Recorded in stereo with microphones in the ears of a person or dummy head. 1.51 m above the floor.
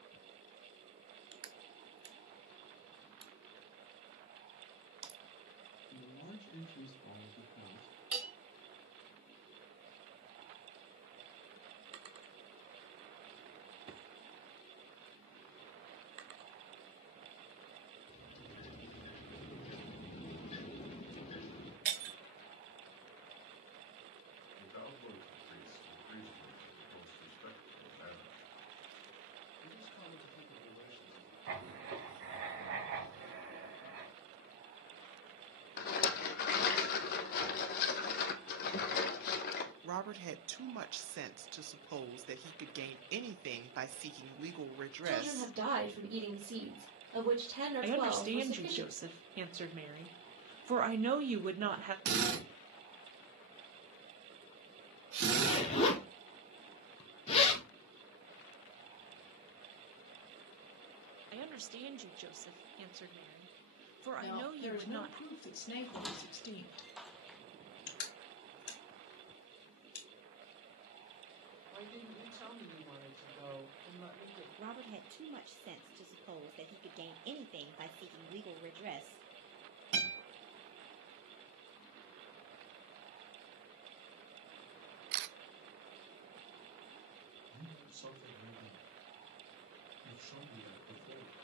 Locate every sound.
1.3 s crushing: 30° right (ahead or behind), 0.6 m
5.9 s a man speaking: 55° left (ahead or behind), 3 m
8.1 s a bell: 10° right (ahead or behind), 1.6 m
11.9 s a drawer: 30° right (ahead or behind), 0.7 m
18.1 s a sliding door: 35° left (ahead or behind), 0.6 m
21.9 s breaking glass: 45° right (ahead or behind), 1.3 m
24.6 s a man speaking: 75° left (ahead or behind), 2.5 m
29.6 s a man speaking: 65° left (ahead or behind), 1.7 m
31.5 s writing: 55° right (ahead or behind), 2 m
35.8 s a rattle: 55° left (ahead or behind), 1.1 m
39.8 s a woman speaking: 65° right (ahead or behind), 0.6 m
45.0 s a woman speaking: 80° right, 3.5 m
47.8 s a woman speaking: 40° right (ahead or behind), 0.8 m
52.0 s a drill: 65° right (ahead or behind), 3.5 m
55.3 s a zipper: 30° left (ahead or behind), 1.2 m
61.3 s a woman speaking: 80° right, 0.6 m
64.2 s a woman speaking: 60° left (ahead or behind), 1.6 m
65.9 s a squeak: centre (ahead or behind), 0.7 m
67.9 s crushing: 85° left, 2.5 m
71.7 s a woman speaking: 15° right (ahead or behind), 1.9 m
74.6 s a woman speaking: 40° right (ahead or behind), 0.6 m
79.9 s a guitar: 60° right (ahead or behind), 3.5 m
85.1 s a camera shutter: 60° right (ahead or behind), 0.5 m
87.5 s a man speaking: 75° right (ahead or behind), 4 m